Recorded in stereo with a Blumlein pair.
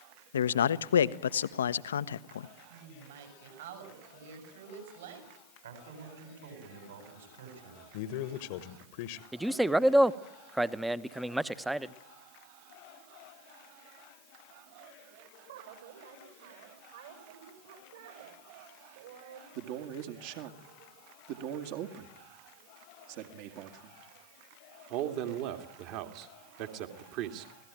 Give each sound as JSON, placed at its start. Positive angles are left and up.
{"t": 0.3, "sound": "a man speaking", "azimuth_deg": 65, "distance_m": 0.8}
{"t": 2.7, "sound": "a woman speaking", "azimuth_deg": -60, "distance_m": 6.5}
{"t": 5.6, "sound": "a man speaking", "azimuth_deg": -65, "distance_m": 9.0}
{"t": 7.9, "sound": "a man speaking", "azimuth_deg": 50, "distance_m": 1.3}
{"t": 9.3, "sound": "a man speaking", "azimuth_deg": -5, "distance_m": 1.0}
{"t": 15.5, "sound": "a woman speaking", "azimuth_deg": -60, "distance_m": 6.5}
{"t": 19.6, "sound": "a man speaking", "azimuth_deg": -45, "distance_m": 2.0}
{"t": 24.9, "sound": "a man speaking", "azimuth_deg": -45, "distance_m": 2.5}